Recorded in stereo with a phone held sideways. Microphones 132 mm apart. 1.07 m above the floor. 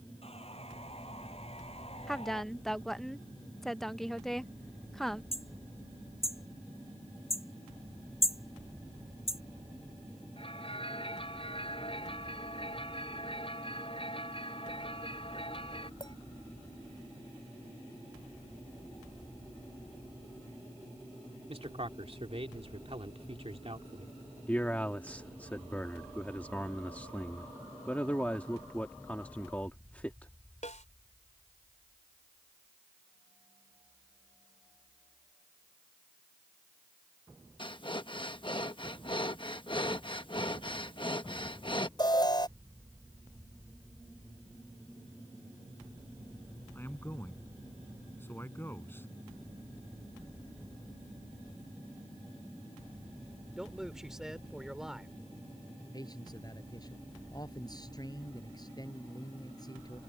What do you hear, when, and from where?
0.2 s sawing: 50° left (ahead or behind)
2.1 s a woman speaking: centre (ahead or behind)
5.3 s hammering: 50° left (ahead or behind)
10.4 s a bell: 45° left (ahead or behind)
16.0 s a clink: 35° left (ahead or behind)
21.5 s a man speaking: 50° right (ahead or behind)
24.5 s a man speaking: 15° left (ahead or behind)
30.6 s a snare drum: 70° left (ahead or behind)
37.6 s breathing: 40° left (ahead or behind)
42.0 s an alarm: 35° left (ahead or behind)
46.7 s a man speaking: 15° left (ahead or behind)
53.6 s a man speaking: 5° right (ahead or behind)
55.9 s a man speaking: 30° left (ahead or behind)